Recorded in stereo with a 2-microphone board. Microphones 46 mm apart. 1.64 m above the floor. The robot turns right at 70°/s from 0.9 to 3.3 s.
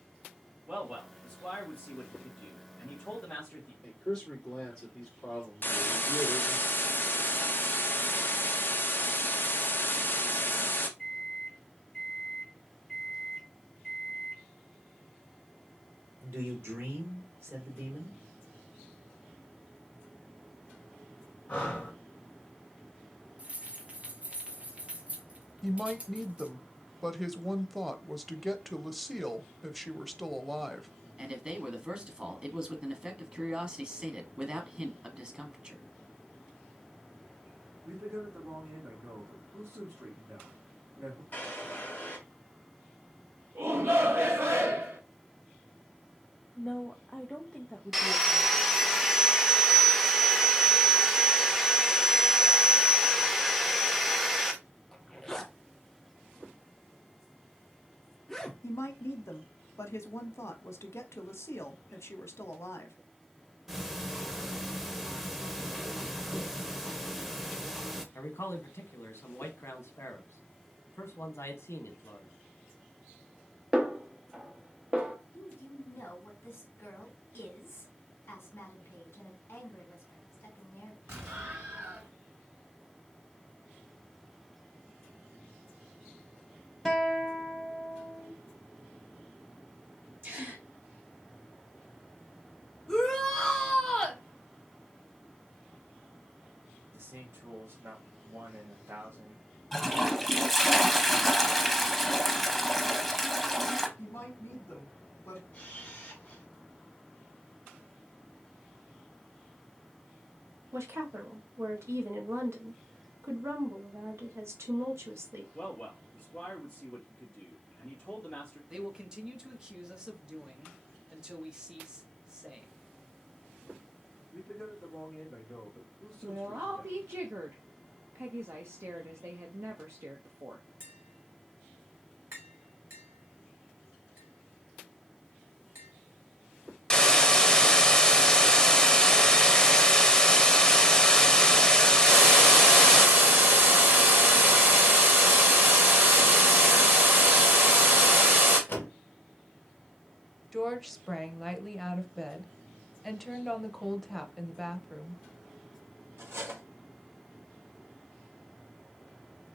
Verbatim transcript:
Well, well, the squire would see what he could do, and he told the master thief. A cursory glance at these problems will reveal Do you dream? Said the demon. He might need them, but his one thought was to get to Lucille if she were still alive. And if they were the first to fall, it was with an effect of curiosity sated, without hint of discomfiture. We've begun at the wrong end, I know, but we'll soon straighten down. Now... No, I don't think that would be a He might need them, but his one thought was to get to Lucille if she were still alive. I recall in particular some white-crowned sparrows, the first ones I had seen in Florida. Know what this girl is? Asked Madame Page in an angry whisper, stepping near. The same tools, not one in a thousand. You might need them, but... What capital, were it even in London, could rumble around it as tumultuously? Well, well, the squire would see what he could do, and he told the master... They will continue to accuse us of doing until we cease saying. We've begun at the wrong end, I know, but we'll soon... Well, I'll be jiggered. Peggy's eyes stared as they had never stared before. George sprang lightly out of bed and turned on the cold tap in the bathroom.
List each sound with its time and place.
0.7 s a man speaking: 10° right, 1.7 m; by 3.7 s 155° left, 1.7 m
3.8 s a man speaking: 25° left (ahead or behind), 2.5 m
5.6 s a hiss: 45° left (ahead or behind), 0.8 m
11.0 s a microwave: 20° left (ahead or behind), 2.5 m
16.2 s a man speaking: 65° right (ahead or behind), 2.5 m
21.5 s breathing: 35° left (ahead or behind), 3 m
23.4 s keys jangling: 25° right (ahead or behind), 1.4 m
25.6 s a woman speaking: centre (ahead or behind), 0.8 m
31.2 s a man speaking: 25° right (ahead or behind), 1.3 m
37.9 s a man speaking: 80° right, 2 m
41.3 s a drawer: 40° left (ahead or behind), 2.5 m
43.5 s a shout: 65° right (ahead or behind), 1.3 m
46.6 s a woman speaking: 10° left (ahead or behind), 0.7 m
47.9 s sawing: 5° right (ahead or behind), 0.8 m
54.9 s a zipper: 15° left (ahead or behind), 0.9 m
58.6 s a woman speaking: 80° left, 0.9 m
63.7 s ticking: 5° right (ahead or behind), 0.8 m
68.2 s a man speaking: 75° left (ahead or behind), 1.2 m
73.7 s a snare drum: 15° right (ahead or behind), 1.1 m
75.3 s a woman speaking: 60° left (ahead or behind), 2.5 m
81.1 s an explosion: 60° right (ahead or behind), 3.5 m
86.8 s a guitar: 5° left (ahead or behind), 1.6 m
90.2 s a gasp: 45° right (ahead or behind), 2 m
92.9 s a shout: 15° left (ahead or behind), 1.6 m
96.9 s a man speaking: 65° right (ahead or behind), 1.1 m
99.7 s a toilet flushing: 5° left (ahead or behind), 0.8 m
104.0 s a woman speaking: 60° left (ahead or behind), 2.5 m
105.5 s a camera shutter: 30° left (ahead or behind), 2 m
110.7 s a woman speaking: 80° right, 1.5 m
115.5 s a man speaking: 15° left (ahead or behind), 1.8 m
118.7 s a man speaking: 15° right (ahead or behind), 1.3 m
124.3 s a man speaking: 15° left (ahead or behind), 1.9 m
126.2 s a woman speaking: 70° right (ahead or behind), 0.7 m
130.8 s tapping: 60° right (ahead or behind), 2.5 m
136.9 s a hiss: 15° left (ahead or behind), 0.7 m
142.1 s a hiss: 45° right (ahead or behind), 2.5 m
148.7 s a door slam: 55° left (ahead or behind), 1.7 m
150.5 s a woman speaking: 5° left (ahead or behind), 0.8 m
156.2 s cutlery clinking: 70° right (ahead or behind), 2 m